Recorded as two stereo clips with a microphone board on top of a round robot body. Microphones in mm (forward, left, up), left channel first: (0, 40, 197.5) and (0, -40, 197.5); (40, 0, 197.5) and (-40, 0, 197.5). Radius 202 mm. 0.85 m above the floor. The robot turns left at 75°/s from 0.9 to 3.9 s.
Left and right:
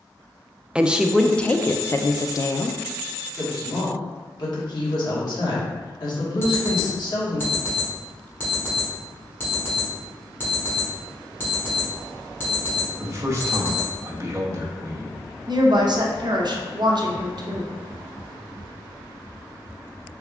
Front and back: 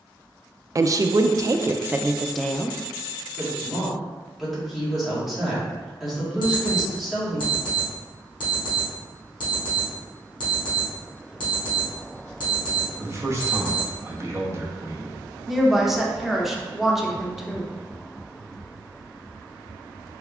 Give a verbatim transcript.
And she wouldn't take it, said Missus Dale. It was small, but the key was outside, as the Blueskins seldom. For the first time, I beheld their queen. Nearby sat Parrish, watching him too.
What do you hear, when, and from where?
0.8 s a woman speaking: 160° right, 0.5 m; by 2.8 s 55° left, 0.5 m
3.4 s a woman speaking: 130° left, 1.5 m; by 7.4 s 90° left, 1.5 m
6.4 s an alarm clock: 25° left, 0.9 m
13.0 s a man speaking: 135° right, 0.9 m
15.5 s a woman speaking: 95° right, 0.7 m